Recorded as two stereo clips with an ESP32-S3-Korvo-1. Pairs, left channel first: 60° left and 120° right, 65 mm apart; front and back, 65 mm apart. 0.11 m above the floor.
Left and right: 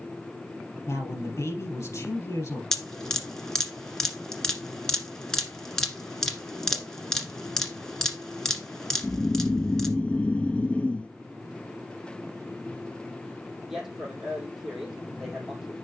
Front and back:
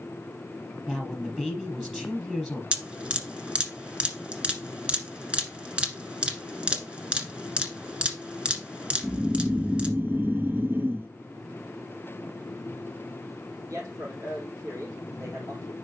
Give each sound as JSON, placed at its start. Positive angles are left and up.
{"t": 0.9, "sound": "a man speaking", "azimuth_deg": 100, "distance_m": 3.0}
{"t": 2.7, "sound": "dripping", "azimuth_deg": 130, "distance_m": 1.5}
{"t": 9.0, "sound": "snoring", "azimuth_deg": 130, "distance_m": 0.8}
{"t": 13.7, "sound": "a man speaking", "azimuth_deg": 155, "distance_m": 5.0}